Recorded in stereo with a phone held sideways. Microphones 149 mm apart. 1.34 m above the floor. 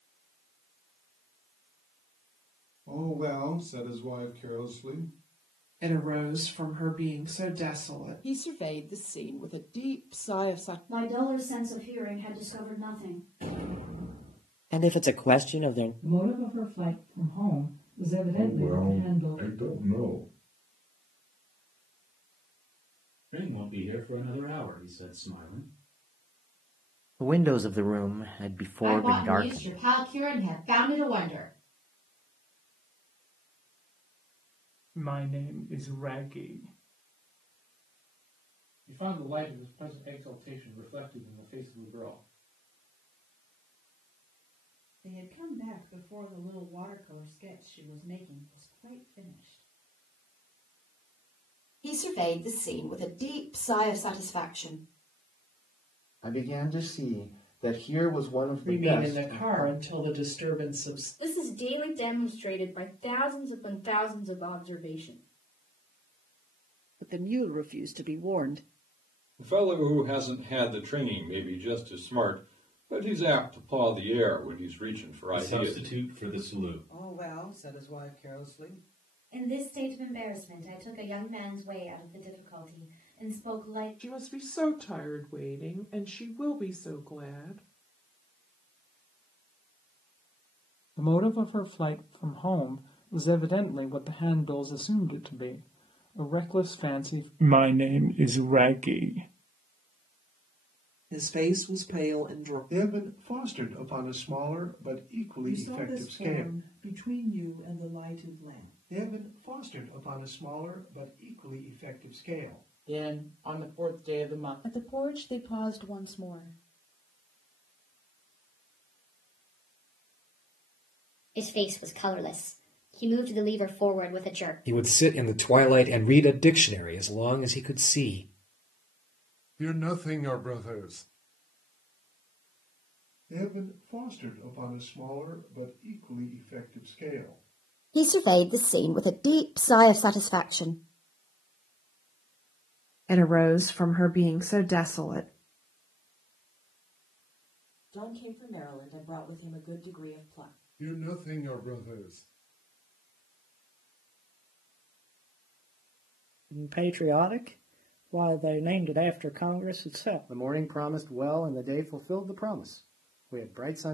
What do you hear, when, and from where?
2.9 s a man speaking: 80° right, 4.5 m
5.8 s a woman speaking: 75° right (ahead or behind), 4.5 m
8.2 s a woman speaking: 40° left (ahead or behind), 1.1 m
10.9 s a woman speaking: 85° right, 6 m
13.4 s an explosion: 80° right, 6.5 m
14.7 s a man speaking: 60° left (ahead or behind), 0.5 m
16.0 s a woman speaking: 70° right (ahead or behind), 8 m
18.3 s a man speaking: 70° right (ahead or behind), 4.5 m
23.3 s a man speaking: 60° right (ahead or behind), 5.5 m
27.2 s a man speaking: 15° right (ahead or behind), 0.6 m
28.8 s a woman speaking: 65° right (ahead or behind), 6.5 m
35.0 s a woman speaking: 5° right (ahead or behind), 1.5 m
38.9 s a man speaking: 65° right (ahead or behind), 5 m
45.0 s a woman speaking: 65° right (ahead or behind), 6.5 m
51.8 s a woman speaking: 45° left (ahead or behind), 2.5 m
56.2 s a man speaking: 50° left (ahead or behind), 4 m
58.6 s a woman speaking: 75° right (ahead or behind), 5 m
61.2 s a woman speaking: 50° left (ahead or behind), 4 m
67.0 s a woman speaking: 70° right (ahead or behind), 0.6 m
69.4 s a man speaking: 55° right (ahead or behind), 2.5 m
75.3 s a man speaking: 80° right, 9 m
76.9 s a man speaking: 85° left, 3.5 m
79.3 s a woman speaking: 75° right (ahead or behind), 8 m
84.0 s a woman speaking: 5° left (ahead or behind), 1.3 m
91.0 s a woman speaking: 35° left (ahead or behind), 0.9 m
97.4 s a woman speaking: 60° right (ahead or behind), 0.7 m
101.1 s a woman speaking: 70° right (ahead or behind), 1.3 m
102.7 s a man speaking: 55° right (ahead or behind), 2.5 m
105.4 s a woman speaking: 80° right, 5 m
108.9 s a man speaking: 70° right (ahead or behind), 4 m
112.9 s a woman speaking: 45° right (ahead or behind), 3.5 m
114.6 s a woman speaking: 35° left (ahead or behind), 1.8 m
121.4 s a woman speaking: 50° left (ahead or behind), 1.4 m
124.7 s a man speaking: 60° left (ahead or behind), 0.9 m
129.6 s a man speaking: centre (ahead or behind), 1.3 m
133.3 s a man speaking: 70° right (ahead or behind), 5.5 m
137.9 s a woman speaking: 30° left (ahead or behind), 0.5 m
143.1 s a woman speaking: 15° left (ahead or behind), 0.5 m
147.9 s a woman speaking: 35° left (ahead or behind), 4 m
150.8 s a man speaking: 85° left, 2.5 m
156.5 s a man speaking: 70° right (ahead or behind), 0.7 m
160.3 s a man speaking: 20° right (ahead or behind), 0.8 m